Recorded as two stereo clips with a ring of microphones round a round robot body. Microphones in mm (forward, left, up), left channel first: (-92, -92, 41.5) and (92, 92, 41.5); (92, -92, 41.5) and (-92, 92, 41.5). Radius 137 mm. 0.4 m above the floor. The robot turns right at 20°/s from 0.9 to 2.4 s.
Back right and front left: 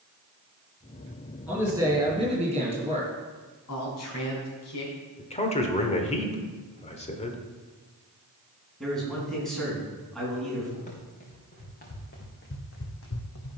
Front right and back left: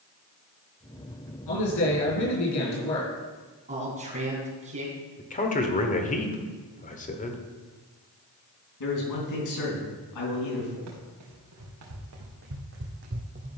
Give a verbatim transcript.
The counters were in a heap, I said. There is one thing certain. I will eat her for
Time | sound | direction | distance
1.5 | a man speaking | 40° right | 5.5 m
3.7 | a man speaking | 160° right | 3.5 m
5.2 | a man speaking | 85° right | 1.5 m
8.8 | a man speaking | 45° right | 4.5 m
10.9 | running footsteps | 165° left | 3.5 m